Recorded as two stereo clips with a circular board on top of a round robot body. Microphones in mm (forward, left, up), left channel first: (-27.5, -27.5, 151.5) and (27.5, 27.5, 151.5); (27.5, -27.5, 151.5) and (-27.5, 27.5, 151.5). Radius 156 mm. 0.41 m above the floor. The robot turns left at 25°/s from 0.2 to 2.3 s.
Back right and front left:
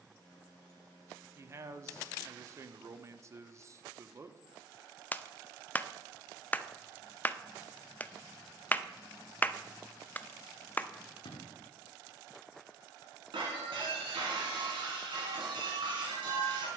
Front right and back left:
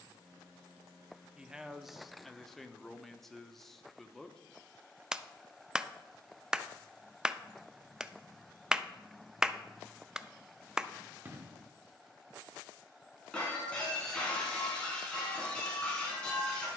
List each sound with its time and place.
1.4 s a man speaking: 65° left, 0.8 m; by 4.4 s 40° left, 0.8 m
5.1 s a clap: 160° right, 0.6 m
11.2 s an explosion: 160° right, 0.7 m
13.3 s breaking glass: 35° left, 2.5 m